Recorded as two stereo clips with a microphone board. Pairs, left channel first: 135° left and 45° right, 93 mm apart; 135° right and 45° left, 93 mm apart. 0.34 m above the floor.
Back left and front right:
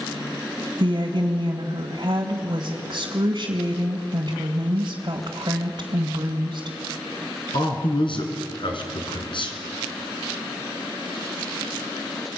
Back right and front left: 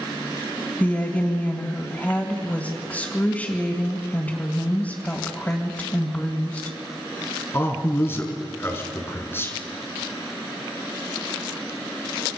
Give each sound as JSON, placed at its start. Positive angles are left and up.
{"t": 0.8, "sound": "a woman speaking", "azimuth_deg": -65, "distance_m": 2.0}
{"t": 7.5, "sound": "a man speaking", "azimuth_deg": 160, "distance_m": 3.5}